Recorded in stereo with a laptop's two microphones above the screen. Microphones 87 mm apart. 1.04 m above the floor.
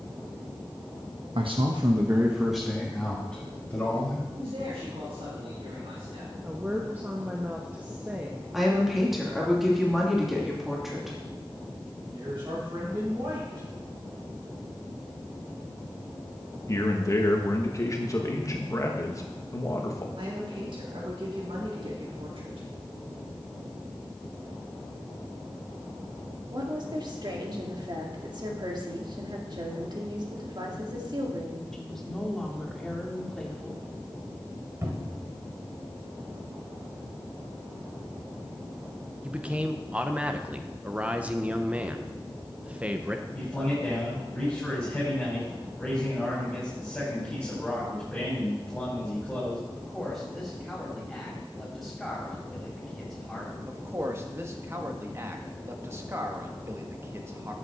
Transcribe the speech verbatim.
I saw from the very first day out that all... A word was on my mouth to say. I am a painter. I would give you money to get your portrait. Here's our friend in white. Here and there were indications of ancient rapids and waterfalls. I am a painter. I would give you money to get your portrait. What was there strange in the fact that Sir Percy should have chosen to use the device as a seal ring? It was no longer airy and playful. He became automatically a rising young man, a favorite. He flung it down, reached for his heavy knife, raising an arm against the second piece of rock which Banyan flung as he closed. Of course, this cowardly act left a scar on Billy the Kid's heart. Of course, this cowardly act left a scar on Billy the Kid's heart.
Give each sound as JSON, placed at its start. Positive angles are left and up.
{"t": 1.4, "sound": "a man speaking", "side_deg": -80, "distance_m": 0.9}
{"t": 4.3, "sound": "a man speaking", "side_deg": -85, "distance_m": 2.5}
{"t": 6.4, "sound": "a woman speaking", "side_deg": -20, "distance_m": 1.0}
{"t": 8.5, "sound": "a woman speaking", "side_deg": -5, "distance_m": 2.5}
{"t": 12.1, "sound": "a man speaking", "side_deg": -40, "distance_m": 6.0}
{"t": 16.7, "sound": "a man speaking", "side_deg": 35, "distance_m": 1.2}
{"t": 20.2, "sound": "a woman speaking", "side_deg": -75, "distance_m": 3.5}
{"t": 26.5, "sound": "a woman speaking", "side_deg": -55, "distance_m": 2.5}
{"t": 31.7, "sound": "a woman speaking", "side_deg": 5, "distance_m": 2.5}
{"t": 34.8, "sound": "a cupboard door", "side_deg": -35, "distance_m": 2.5}
{"t": 39.2, "sound": "a man speaking", "side_deg": -15, "distance_m": 0.7}
{"t": 43.3, "sound": "a man speaking", "side_deg": 10, "distance_m": 5.5}
{"t": 49.7, "sound": "a man speaking", "side_deg": 0, "distance_m": 5.5}
{"t": 53.7, "sound": "a man speaking", "side_deg": -30, "distance_m": 1.6}